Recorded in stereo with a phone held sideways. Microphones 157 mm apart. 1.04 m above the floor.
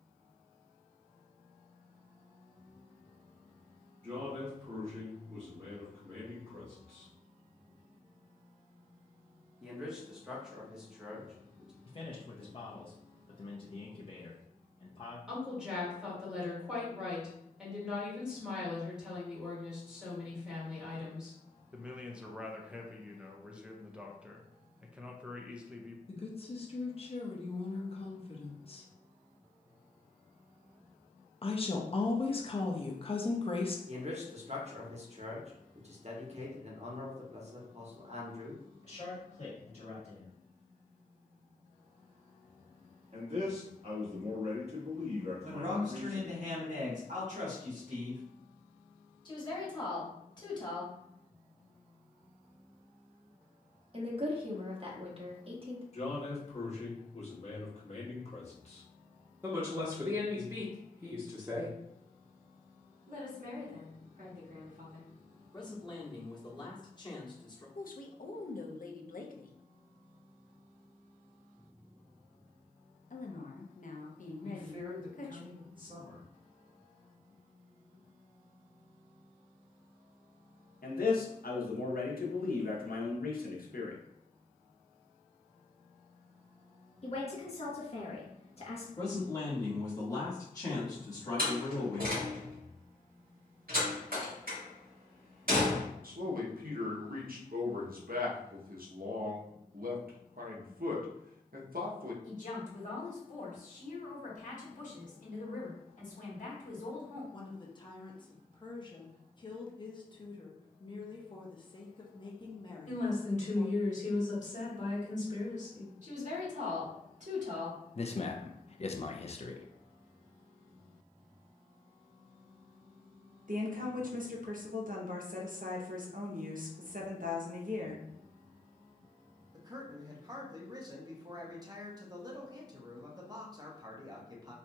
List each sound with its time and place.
4.0 s a man speaking: 35° right (ahead or behind), 1.3 m
9.6 s a man speaking: 5° right (ahead or behind), 1.2 m
11.8 s a man speaking: 35° left (ahead or behind), 0.5 m
15.3 s a woman speaking: 5° right (ahead or behind), 1.8 m
21.7 s a man speaking: 10° right (ahead or behind), 0.5 m
26.1 s a woman speaking: 40° left (ahead or behind), 0.8 m
31.4 s a woman speaking: 40° left (ahead or behind), 0.6 m
33.9 s a man speaking: 45° right (ahead or behind), 1.0 m
38.8 s a man speaking: 50° left (ahead or behind), 1.6 m
43.1 s a man speaking: 45° right (ahead or behind), 1.7 m
45.4 s a man speaking: 55° right (ahead or behind), 1.7 m
49.2 s a woman speaking: 30° left (ahead or behind), 1.3 m
53.9 s a woman speaking: 40° right (ahead or behind), 0.8 m
55.9 s a man speaking: 45° left (ahead or behind), 1.3 m
59.4 s a woman speaking: 15° right (ahead or behind), 0.7 m
63.1 s a woman speaking: 65° right (ahead or behind), 1.2 m
65.5 s a man speaking: 30° left (ahead or behind), 1.1 m
67.8 s a woman speaking: 65° left (ahead or behind), 0.6 m
73.1 s a woman speaking: 60° left (ahead or behind), 0.6 m
74.4 s a man speaking: 35° right (ahead or behind), 1.2 m
80.8 s a man speaking: 75° left (ahead or behind), 0.9 m
87.0 s a man speaking: 40° left (ahead or behind), 1.0 m
89.0 s a man speaking: 25° left (ahead or behind), 1.5 m
91.4 s a door slam: 70° right (ahead or behind), 1.9 m
96.0 s a man speaking: 75° right (ahead or behind), 0.8 m
102.2 s a woman speaking: 55° left (ahead or behind), 1.5 m
107.3 s a woman speaking: 30° left (ahead or behind), 0.7 m
112.9 s a woman speaking: 55° left (ahead or behind), 1.5 m
116.0 s a woman speaking: 55° right (ahead or behind), 1.8 m
118.0 s a man speaking: 45° left (ahead or behind), 0.5 m
123.5 s a woman speaking: 65° right (ahead or behind), 0.8 m
129.5 s a man speaking: 25° right (ahead or behind), 0.8 m